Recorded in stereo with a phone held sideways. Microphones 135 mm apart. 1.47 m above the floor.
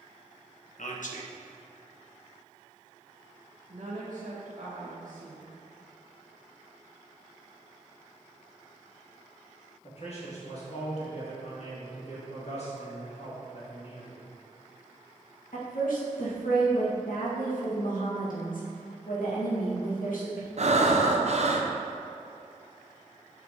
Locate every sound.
0.8 s a man speaking: 70° left (ahead or behind), 0.9 m
3.7 s a woman speaking: 65° right (ahead or behind), 2.0 m
9.8 s a man speaking: 55° left (ahead or behind), 1.9 m
15.5 s a woman speaking: 85° left, 1.5 m
20.6 s breathing: 55° right (ahead or behind), 0.6 m